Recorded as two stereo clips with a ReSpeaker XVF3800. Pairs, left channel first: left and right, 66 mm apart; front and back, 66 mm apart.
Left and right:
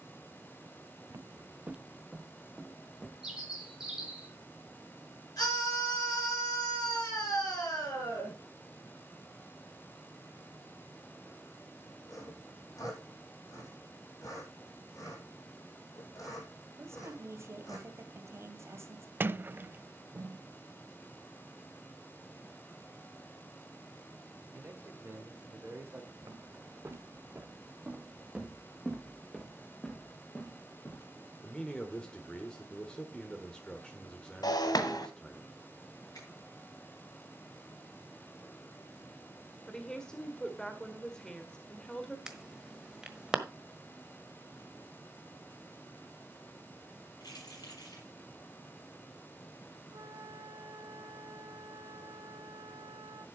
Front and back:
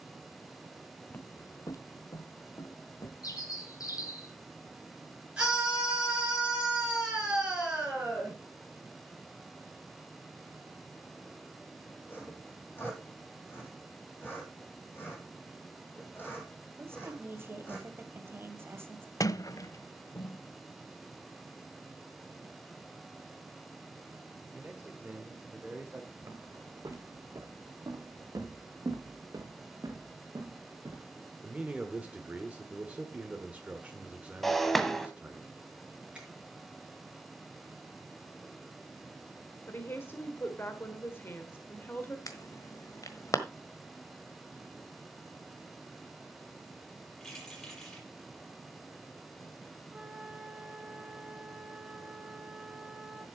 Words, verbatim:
The meaning of this degree is that the recipient of instruction is examined for his time. But he hastily put back one of his hands and held her.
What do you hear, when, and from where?
1.1 s footsteps: 60° right, 0.5 m; by 3.1 s 10° left, 1.4 m
3.2 s a bird: 10° right, 2.5 m
5.4 s a scream: 105° left, 6.5 m
12.1 s sawing: 60° left, 5 m
16.8 s a woman speaking: 135° right, 1.8 m
19.2 s a sliding door: 30° right, 0.6 m
24.5 s a man speaking: 125° right, 1.9 m
26.2 s footsteps: 135° right, 2.5 m; by 31.1 s 145° left, 3 m
31.4 s a man speaking: 145° left, 1.3 m
34.4 s breaking glass: 85° left, 1.1 m
36.1 s a finger snap: 105° left, 6 m
39.7 s a woman speaking: 20° left, 1.6 m
42.3 s an alarm: 10° right, 1.3 m
47.2 s keys jangling: 80° left, 7 m
49.9 s a flute: 105° right, 3.5 m